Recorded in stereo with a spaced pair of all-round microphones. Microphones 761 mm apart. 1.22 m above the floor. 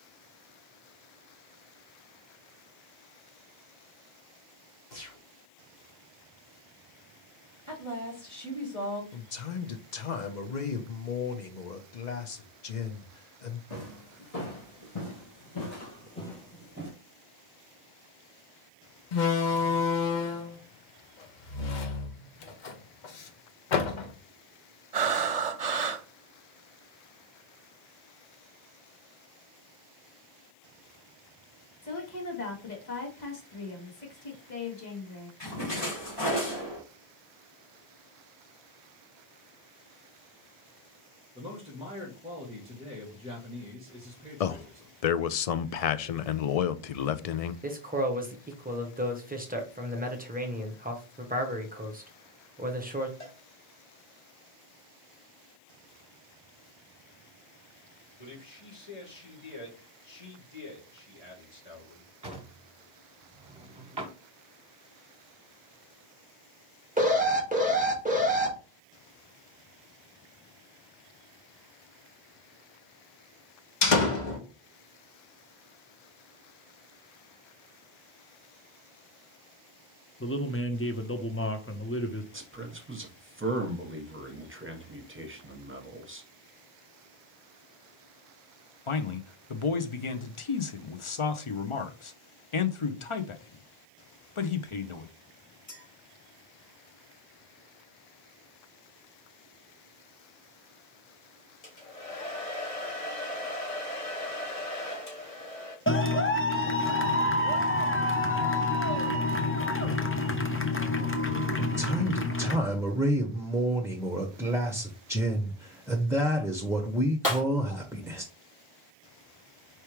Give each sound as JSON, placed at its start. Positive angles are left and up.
{"t": 4.9, "sound": "a gunshot", "side_deg": 65, "distance_m": 2.0}
{"t": 7.7, "sound": "a woman speaking", "side_deg": 30, "distance_m": 3.0}
{"t": 9.1, "sound": "a man speaking", "side_deg": 65, "distance_m": 1.0}
{"t": 13.7, "sound": "footsteps", "side_deg": 55, "distance_m": 2.5}
{"t": 19.1, "sound": "a door slam", "side_deg": 75, "distance_m": 0.9}
{"t": 24.9, "sound": "breathing", "side_deg": -55, "distance_m": 0.7}
{"t": 31.8, "sound": "a woman speaking", "side_deg": 65, "distance_m": 1.6}
{"t": 35.4, "sound": "a splash", "side_deg": 30, "distance_m": 2.0}
{"t": 41.4, "sound": "a man speaking", "side_deg": -10, "distance_m": 1.4}
{"t": 44.4, "sound": "a man speaking", "side_deg": 55, "distance_m": 0.5}
{"t": 47.6, "sound": "a man speaking", "side_deg": -10, "distance_m": 1.0}
{"t": 53.2, "sound": "a cowbell", "side_deg": 15, "distance_m": 2.5}
{"t": 58.2, "sound": "a man speaking", "side_deg": 55, "distance_m": 2.5}
{"t": 62.2, "sound": "a drawer", "side_deg": -35, "distance_m": 1.0}
{"t": 67.0, "sound": "an alarm", "side_deg": -10, "distance_m": 1.2}
{"t": 73.8, "sound": "a door slam", "side_deg": 70, "distance_m": 1.1}
{"t": 80.2, "sound": "a man speaking", "side_deg": 20, "distance_m": 0.7}
{"t": 82.3, "sound": "a man speaking", "side_deg": -15, "distance_m": 1.0}
{"t": 88.9, "sound": "a man speaking", "side_deg": 45, "distance_m": 0.7}
{"t": 95.7, "sound": "a clink", "side_deg": 75, "distance_m": 2.5}
{"t": 101.6, "sound": "a hair dryer", "side_deg": 65, "distance_m": 2.0}
{"t": 105.9, "sound": "a clap", "side_deg": 20, "distance_m": 0.7}
{"t": 111.6, "sound": "a man speaking", "side_deg": -5, "distance_m": 0.6}
{"t": 117.2, "sound": "breaking glass", "side_deg": 25, "distance_m": 2.5}